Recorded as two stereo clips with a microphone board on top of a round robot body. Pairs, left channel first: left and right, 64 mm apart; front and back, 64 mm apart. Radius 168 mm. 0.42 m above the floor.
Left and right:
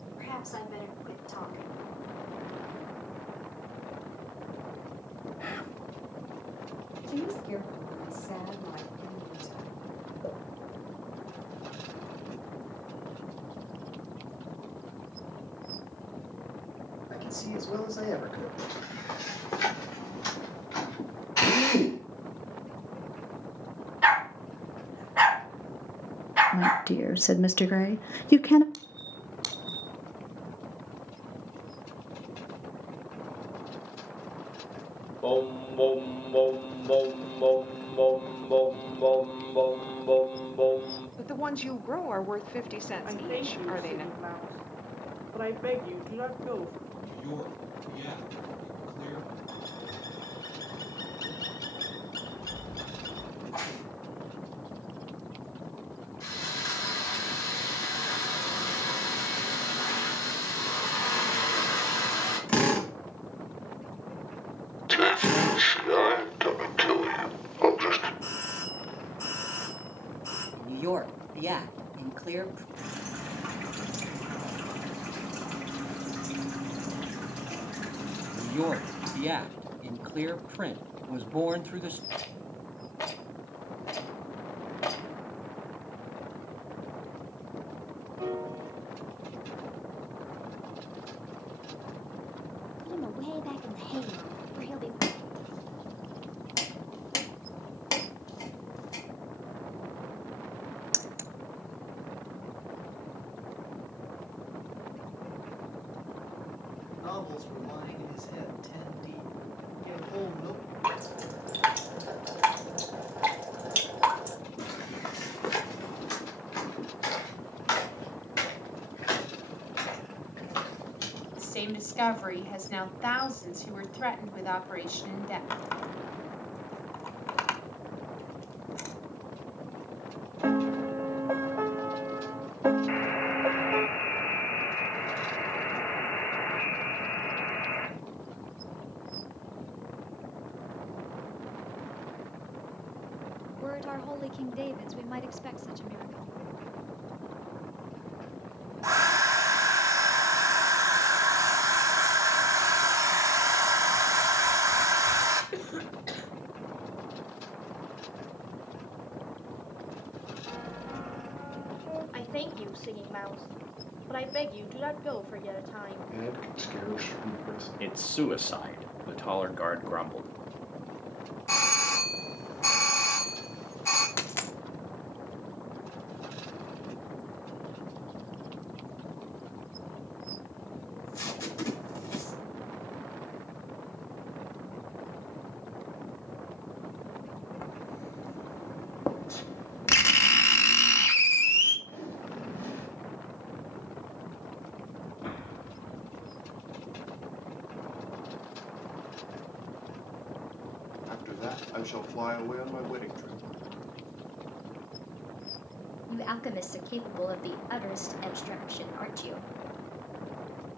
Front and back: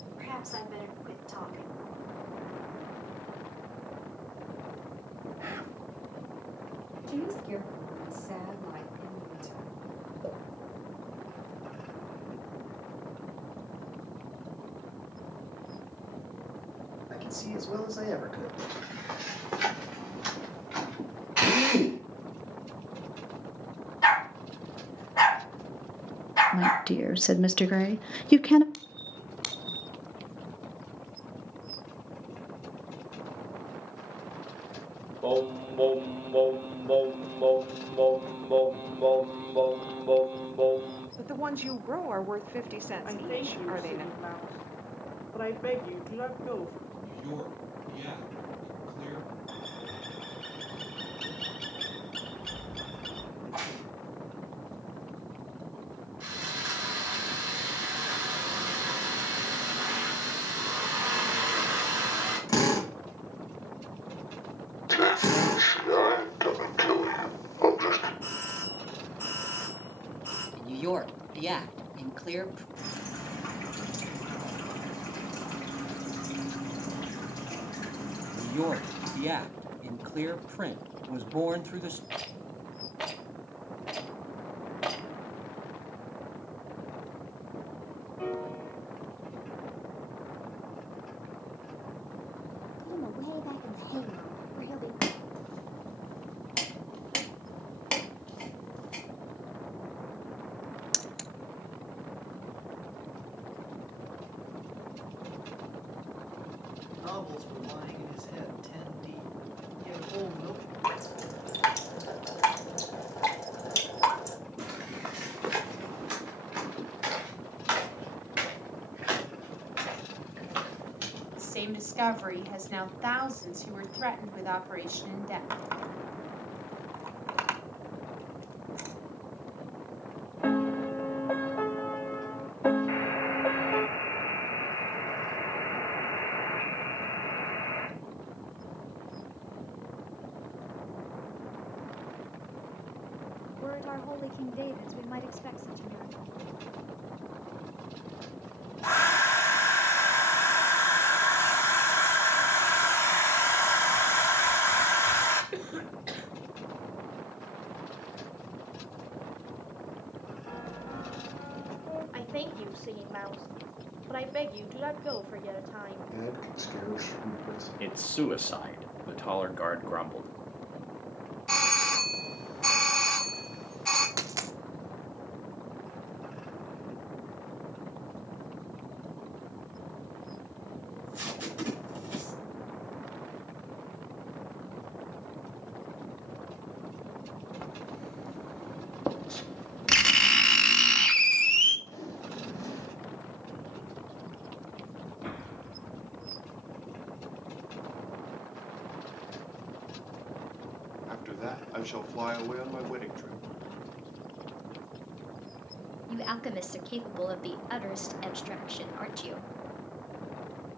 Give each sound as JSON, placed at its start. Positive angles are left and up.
{"t": 0.2, "sound": "a woman speaking", "azimuth_deg": 100, "distance_m": 6.0}
{"t": 5.4, "sound": "whispering", "azimuth_deg": 130, "distance_m": 2.0}
{"t": 7.1, "sound": "a woman speaking", "azimuth_deg": 110, "distance_m": 6.0}
{"t": 10.2, "sound": "a pop", "azimuth_deg": 80, "distance_m": 2.5}
{"t": 17.1, "sound": "a man speaking", "azimuth_deg": 90, "distance_m": 5.0}
{"t": 18.6, "sound": "footsteps", "azimuth_deg": 110, "distance_m": 4.5}
{"t": 21.4, "sound": "a drill", "azimuth_deg": 110, "distance_m": 4.5}
{"t": 24.0, "sound": "a dog barking", "azimuth_deg": -20, "distance_m": 2.5}
{"t": 26.5, "sound": "a woman speaking", "azimuth_deg": 70, "distance_m": 1.1}
{"t": 28.7, "sound": "a squeak", "azimuth_deg": -85, "distance_m": 1.1}
{"t": 35.2, "sound": "singing", "azimuth_deg": 130, "distance_m": 1.7}
{"t": 41.2, "sound": "a woman speaking", "azimuth_deg": 150, "distance_m": 1.0}
{"t": 43.0, "sound": "a woman speaking", "azimuth_deg": -45, "distance_m": 1.7}
{"t": 46.9, "sound": "a man speaking", "azimuth_deg": 105, "distance_m": 5.5}
{"t": 49.5, "sound": "a bird", "azimuth_deg": 80, "distance_m": 1.0}
{"t": 53.4, "sound": "a crack", "azimuth_deg": 110, "distance_m": 6.0}
{"t": 56.2, "sound": "sawing", "azimuth_deg": 110, "distance_m": 4.5}
{"t": 62.5, "sound": "a drill", "azimuth_deg": 20, "distance_m": 3.0}
{"t": 64.9, "sound": "laughter", "azimuth_deg": 15, "distance_m": 1.5}
{"t": 68.2, "sound": "a doorbell", "azimuth_deg": 55, "distance_m": 4.0}
{"t": 70.6, "sound": "a man speaking", "azimuth_deg": -75, "distance_m": 1.7}
{"t": 72.8, "sound": "dripping", "azimuth_deg": -15, "distance_m": 3.5}
{"t": 78.3, "sound": "a man speaking", "azimuth_deg": -135, "distance_m": 1.0}
{"t": 82.1, "sound": "a rattle", "azimuth_deg": 100, "distance_m": 1.6}
{"t": 88.2, "sound": "a piano", "azimuth_deg": -55, "distance_m": 2.0}
{"t": 92.6, "sound": "a woman speaking", "azimuth_deg": 15, "distance_m": 1.5}
{"t": 95.0, "sound": "chopping", "azimuth_deg": 75, "distance_m": 2.0}
{"t": 100.9, "sound": "keys jangling", "azimuth_deg": -85, "distance_m": 0.6}
{"t": 107.0, "sound": "a man speaking", "azimuth_deg": 105, "distance_m": 4.5}
{"t": 110.8, "sound": "dripping", "azimuth_deg": -25, "distance_m": 3.0}
{"t": 114.6, "sound": "footsteps", "azimuth_deg": 100, "distance_m": 2.5}
{"t": 121.4, "sound": "a woman speaking", "azimuth_deg": 130, "distance_m": 2.0}
{"t": 125.5, "sound": "a running tap", "azimuth_deg": 130, "distance_m": 1.3}
{"t": 130.4, "sound": "a piano", "azimuth_deg": -55, "distance_m": 0.8}
{"t": 132.9, "sound": "a buzzer", "azimuth_deg": 30, "distance_m": 2.0}
{"t": 143.6, "sound": "a woman speaking", "azimuth_deg": -5, "distance_m": 1.1}
{"t": 148.8, "sound": "a hair dryer", "azimuth_deg": -50, "distance_m": 0.8}
{"t": 155.5, "sound": "a cough", "azimuth_deg": 110, "distance_m": 2.0}
{"t": 160.4, "sound": "a piano", "azimuth_deg": 5, "distance_m": 4.0}
{"t": 162.1, "sound": "a woman speaking", "azimuth_deg": 130, "distance_m": 1.4}
{"t": 166.1, "sound": "a man speaking", "azimuth_deg": 20, "distance_m": 1.6}
{"t": 167.8, "sound": "a man speaking", "azimuth_deg": 40, "distance_m": 1.2}
{"t": 171.5, "sound": "a doorbell", "azimuth_deg": 80, "distance_m": 2.5}
{"t": 174.2, "sound": "a dropped coin", "azimuth_deg": 145, "distance_m": 0.5}
{"t": 180.9, "sound": "tape being pulled", "azimuth_deg": 115, "distance_m": 5.0}
{"t": 187.6, "sound": "writing", "azimuth_deg": 75, "distance_m": 1.8}
{"t": 191.9, "sound": "a whoosh", "azimuth_deg": 35, "distance_m": 3.5}
{"t": 195.2, "sound": "an explosion", "azimuth_deg": 90, "distance_m": 5.0}
{"t": 201.1, "sound": "a man speaking", "azimuth_deg": 90, "distance_m": 2.0}
{"t": 206.1, "sound": "a woman speaking", "azimuth_deg": 80, "distance_m": 1.6}